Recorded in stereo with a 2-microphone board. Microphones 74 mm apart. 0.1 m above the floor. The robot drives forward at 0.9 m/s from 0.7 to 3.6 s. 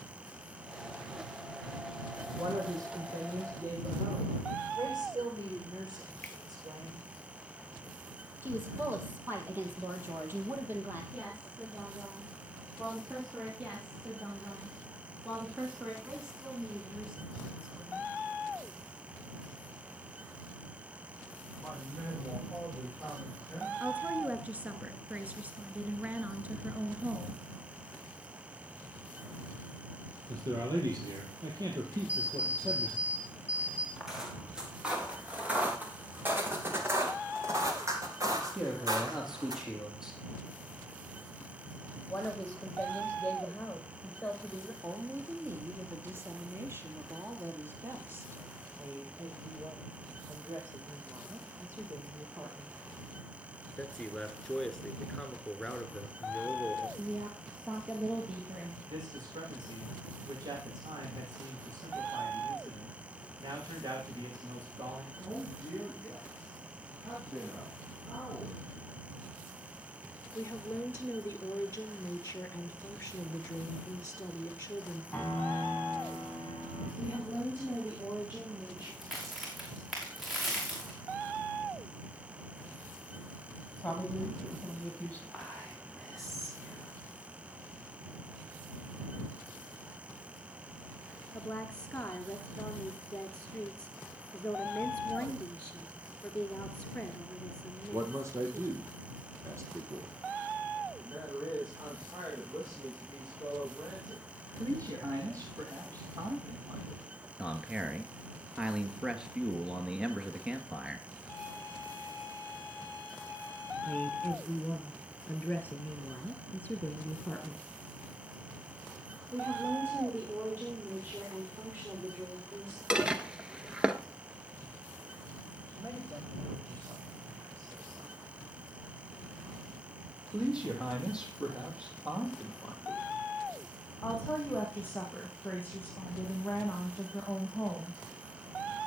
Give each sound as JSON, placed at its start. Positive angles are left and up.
{"t": 2.4, "sound": "a woman speaking", "side_deg": -60, "distance_m": 5.0}
{"t": 4.8, "sound": "a woman speaking", "side_deg": -75, "distance_m": 7.5}
{"t": 6.2, "sound": "a finger snap", "side_deg": 20, "distance_m": 1.2}
{"t": 8.4, "sound": "a woman speaking", "side_deg": -30, "distance_m": 2.5}
{"t": 11.1, "sound": "a woman speaking", "side_deg": -10, "distance_m": 8.0}
{"t": 13.6, "sound": "a woman speaking", "side_deg": -10, "distance_m": 9.0}
{"t": 16.0, "sound": "a woman speaking", "side_deg": -20, "distance_m": 5.5}
{"t": 21.6, "sound": "a man speaking", "side_deg": 10, "distance_m": 9.0}
{"t": 23.8, "sound": "a woman speaking", "side_deg": -20, "distance_m": 1.1}
{"t": 30.3, "sound": "a man speaking", "side_deg": -60, "distance_m": 3.0}
{"t": 32.1, "sound": "an alarm clock", "side_deg": -25, "distance_m": 2.0}
{"t": 34.0, "sound": "footsteps", "side_deg": -5, "distance_m": 5.0}
{"t": 38.5, "sound": "a man speaking", "side_deg": -10, "distance_m": 3.5}
{"t": 42.1, "sound": "a woman speaking", "side_deg": 15, "distance_m": 4.5}
{"t": 44.8, "sound": "a woman speaking", "side_deg": -35, "distance_m": 2.5}
{"t": 48.8, "sound": "a woman speaking", "side_deg": -30, "distance_m": 3.0}
{"t": 53.8, "sound": "a man speaking", "side_deg": 10, "distance_m": 1.2}
{"t": 57.0, "sound": "a woman speaking", "side_deg": -15, "distance_m": 2.0}
{"t": 58.9, "sound": "a man speaking", "side_deg": -75, "distance_m": 7.5}
{"t": 65.2, "sound": "a man speaking", "side_deg": -15, "distance_m": 6.5}
{"t": 70.3, "sound": "a woman speaking", "side_deg": 25, "distance_m": 1.2}
{"t": 75.1, "sound": "a piano", "side_deg": 15, "distance_m": 9.0}
{"t": 77.0, "sound": "a woman speaking", "side_deg": -20, "distance_m": 9.0}
{"t": 79.0, "sound": "a crack", "side_deg": 0, "distance_m": 6.0}
{"t": 83.8, "sound": "a man speaking", "side_deg": 20, "distance_m": 4.0}
{"t": 85.3, "sound": "whispering", "side_deg": 0, "distance_m": 9.5}
{"t": 91.3, "sound": "a woman speaking", "side_deg": 20, "distance_m": 1.3}
{"t": 97.9, "sound": "a man speaking", "side_deg": -40, "distance_m": 3.0}
{"t": 101.0, "sound": "a man speaking", "side_deg": -25, "distance_m": 8.0}
{"t": 104.6, "sound": "a man speaking", "side_deg": -65, "distance_m": 8.0}
{"t": 107.4, "sound": "a man speaking", "side_deg": -10, "distance_m": 1.4}
{"t": 111.3, "sound": "a violin", "side_deg": 5, "distance_m": 4.5}
{"t": 113.8, "sound": "a woman speaking", "side_deg": 15, "distance_m": 1.6}
{"t": 119.3, "sound": "a woman speaking", "side_deg": -30, "distance_m": 3.5}
{"t": 122.9, "sound": "dishes clattering", "side_deg": -15, "distance_m": 0.9}
{"t": 125.7, "sound": "a man speaking", "side_deg": -60, "distance_m": 9.0}
{"t": 130.3, "sound": "a man speaking", "side_deg": -15, "distance_m": 4.0}
{"t": 134.0, "sound": "a woman speaking", "side_deg": 25, "distance_m": 7.0}